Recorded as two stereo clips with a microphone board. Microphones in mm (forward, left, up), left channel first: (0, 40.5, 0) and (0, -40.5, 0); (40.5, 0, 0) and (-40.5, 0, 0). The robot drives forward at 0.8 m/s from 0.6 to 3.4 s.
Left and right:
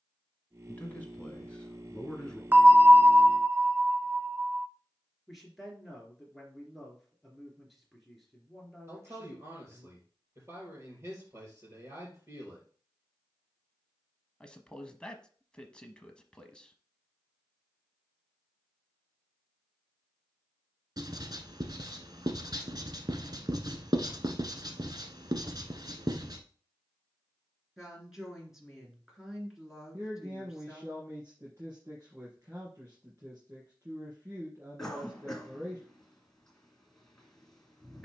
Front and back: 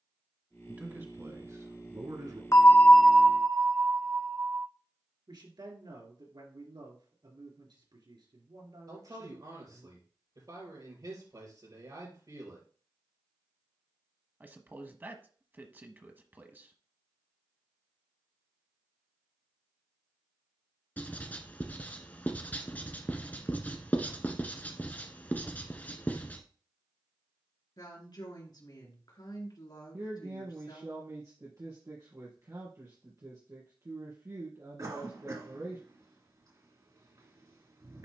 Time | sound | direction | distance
0.7 | a man speaking | 135° left | 1.4 m
2.5 | a bell | 30° right | 0.6 m
5.3 | a man speaking | straight behind | 3 m
8.9 | a man speaking | 150° right | 4.5 m
14.4 | a man speaking | 155° left | 1.0 m
21.0 | writing | 70° right | 1.1 m
27.8 | a woman speaking | 10° right | 3 m
29.9 | a man speaking | 145° right | 3 m
34.8 | a cough | 170° left | 2 m